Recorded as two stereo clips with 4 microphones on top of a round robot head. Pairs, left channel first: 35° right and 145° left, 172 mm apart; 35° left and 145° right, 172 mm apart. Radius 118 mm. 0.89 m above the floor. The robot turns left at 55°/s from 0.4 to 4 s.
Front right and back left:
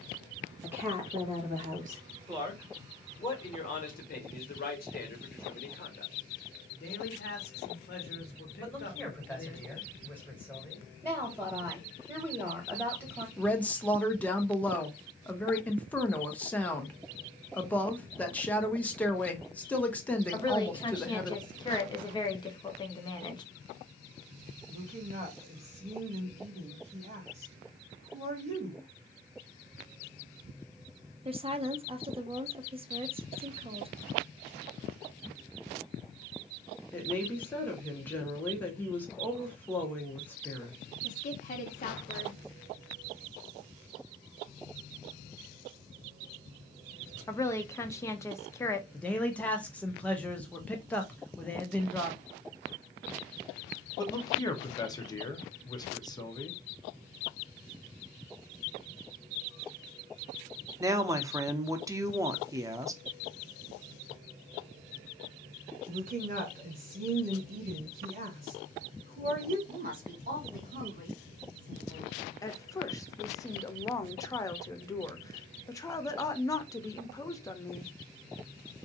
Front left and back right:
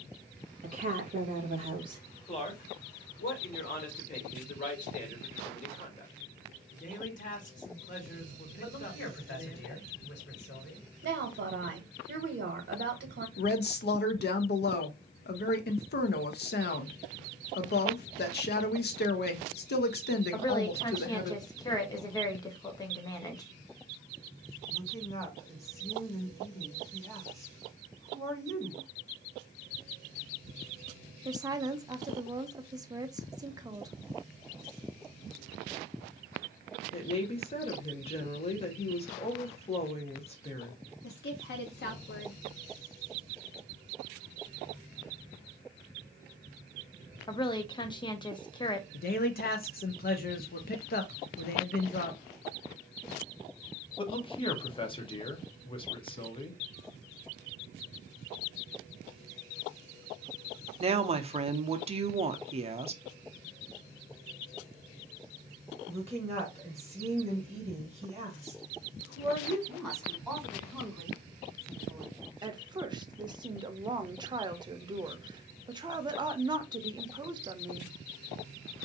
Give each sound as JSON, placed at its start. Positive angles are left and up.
{"t": 0.6, "sound": "a woman speaking", "azimuth_deg": -135, "distance_m": 1.2}
{"t": 2.3, "sound": "a man speaking", "azimuth_deg": 85, "distance_m": 1.3}
{"t": 6.7, "sound": "a man speaking", "azimuth_deg": -10, "distance_m": 1.0}
{"t": 8.6, "sound": "a man speaking", "azimuth_deg": 45, "distance_m": 1.7}
{"t": 11.0, "sound": "a woman speaking", "azimuth_deg": -135, "distance_m": 0.8}
{"t": 13.4, "sound": "a woman speaking", "azimuth_deg": 50, "distance_m": 0.6}
{"t": 20.3, "sound": "a woman speaking", "azimuth_deg": -5, "distance_m": 0.8}
{"t": 24.7, "sound": "a woman speaking", "azimuth_deg": 105, "distance_m": 1.5}
{"t": 31.2, "sound": "a woman speaking", "azimuth_deg": 165, "distance_m": 0.6}
{"t": 36.9, "sound": "a woman speaking", "azimuth_deg": 40, "distance_m": 0.9}
{"t": 41.0, "sound": "a woman speaking", "azimuth_deg": 10, "distance_m": 0.7}
{"t": 47.3, "sound": "a woman speaking", "azimuth_deg": 20, "distance_m": 0.6}
{"t": 48.9, "sound": "a man speaking", "azimuth_deg": 50, "distance_m": 0.6}
{"t": 54.0, "sound": "a man speaking", "azimuth_deg": 10, "distance_m": 0.7}
{"t": 60.8, "sound": "a woman speaking", "azimuth_deg": -155, "distance_m": 0.6}
{"t": 65.9, "sound": "a woman speaking", "azimuth_deg": 150, "distance_m": 1.1}
{"t": 69.7, "sound": "a woman speaking", "azimuth_deg": 120, "distance_m": 1.5}
{"t": 72.4, "sound": "a woman speaking", "azimuth_deg": -95, "distance_m": 0.6}